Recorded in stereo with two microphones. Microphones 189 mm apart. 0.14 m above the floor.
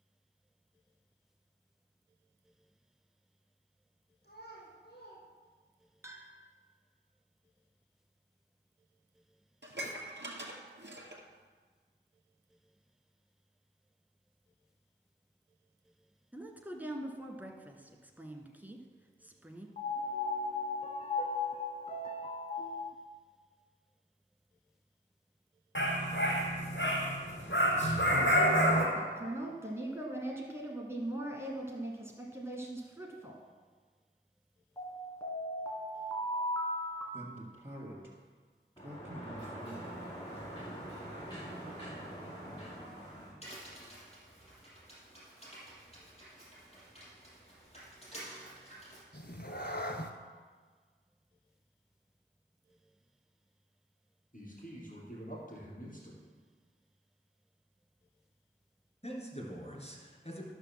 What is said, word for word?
And let's go down before breakfast, exclaimed Keith, springing. Colonel, the Negro, when educated, will be more able to make his speculations fruitful. And the parrot talking. These keys were given up to him instantly. Hence divorce, as a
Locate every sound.
4.2 s a child speaking: 55° left (ahead or behind), 4 m
6.0 s a bell: 15° right (ahead or behind), 1.3 m
9.6 s dishes clattering: 65° right (ahead or behind), 1.9 m
16.3 s a woman speaking: 10° right (ahead or behind), 1.3 m
19.8 s a piano: 35° left (ahead or behind), 0.6 m
25.8 s a dog barking: 80° left, 3 m
28.9 s a woman speaking: 15° right (ahead or behind), 1.5 m
34.8 s an alarm: 15° left (ahead or behind), 2 m
37.1 s a man speaking: 30° right (ahead or behind), 2 m
38.8 s a sliding door: 20° left (ahead or behind), 6 m
43.4 s a crack: 30° left (ahead or behind), 4.5 m
49.1 s a cat meowing: 60° left (ahead or behind), 0.9 m
54.3 s a man speaking: 45° left (ahead or behind), 4.5 m
59.0 s a man speaking: 35° left (ahead or behind), 2.5 m